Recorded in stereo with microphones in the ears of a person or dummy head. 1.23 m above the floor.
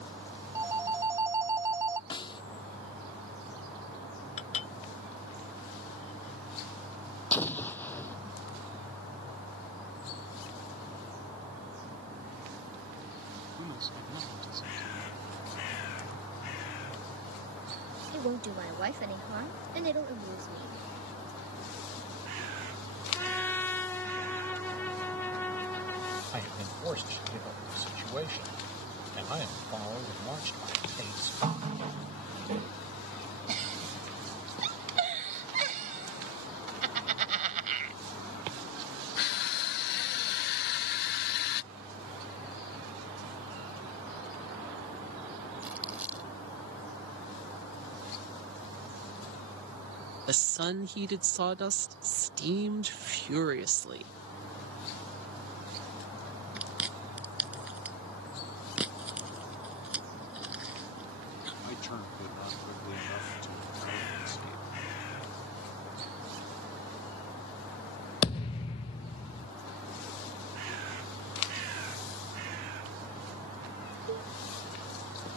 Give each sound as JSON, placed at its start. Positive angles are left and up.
{"t": 0.6, "sound": "a phone ringing", "side_deg": -15}
{"t": 2.1, "sound": "a snare drum", "side_deg": 25}
{"t": 4.4, "sound": "dishes clattering", "side_deg": 40}
{"t": 7.3, "sound": "an explosion", "side_deg": 10}
{"t": 13.6, "sound": "a man speaking", "side_deg": -20}
{"t": 18.1, "sound": "a woman speaking", "side_deg": -55}
{"t": 23.1, "sound": "a trumpet", "side_deg": 10}
{"t": 26.3, "sound": "a man speaking", "side_deg": -10}
{"t": 31.4, "sound": "a running tap", "side_deg": -30}
{"t": 33.5, "sound": "a giggle", "side_deg": -40}
{"t": 39.2, "sound": "crushing", "side_deg": 55}
{"t": 45.6, "sound": "crumpling", "side_deg": -10}
{"t": 50.3, "sound": "a woman speaking", "side_deg": -55}
{"t": 56.6, "sound": "chewing", "side_deg": -10}
{"t": 61.6, "sound": "a man speaking", "side_deg": 60}
{"t": 68.2, "sound": "a thud", "side_deg": 25}
{"t": 74.1, "sound": "a cowbell", "side_deg": -60}